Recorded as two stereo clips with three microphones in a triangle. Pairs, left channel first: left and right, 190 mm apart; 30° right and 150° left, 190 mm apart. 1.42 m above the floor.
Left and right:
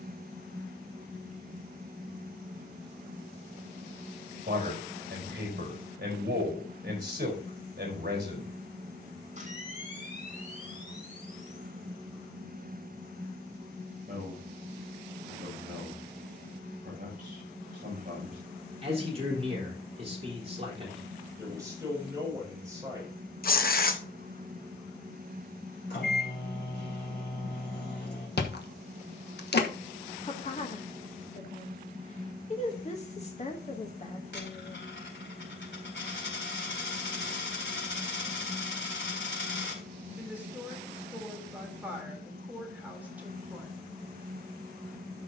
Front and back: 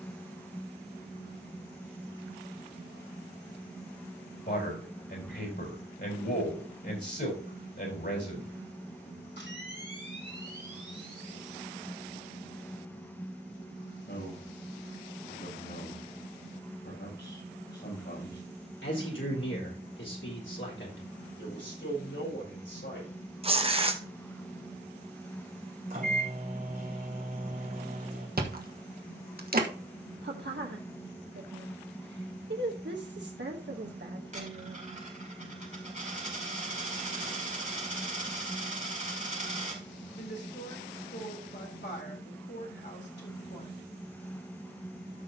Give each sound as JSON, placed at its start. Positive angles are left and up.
{"t": 4.5, "sound": "a man speaking", "azimuth_deg": -55, "distance_m": 4.0}
{"t": 9.4, "sound": "a camera shutter", "azimuth_deg": -40, "distance_m": 2.5}
{"t": 14.1, "sound": "a man speaking", "azimuth_deg": -45, "distance_m": 7.5}
{"t": 18.8, "sound": "a man speaking", "azimuth_deg": -30, "distance_m": 4.0}
{"t": 21.4, "sound": "a man speaking", "azimuth_deg": -15, "distance_m": 5.5}
{"t": 23.4, "sound": "tearing paper", "azimuth_deg": 100, "distance_m": 1.0}
{"t": 25.9, "sound": "a microwave", "azimuth_deg": 110, "distance_m": 3.5}
{"t": 28.4, "sound": "chewing", "azimuth_deg": 115, "distance_m": 1.1}
{"t": 30.2, "sound": "a woman speaking", "azimuth_deg": 140, "distance_m": 1.0}
{"t": 34.3, "sound": "a dropped coin", "azimuth_deg": 100, "distance_m": 5.0}
{"t": 40.2, "sound": "a woman speaking", "azimuth_deg": -10, "distance_m": 3.5}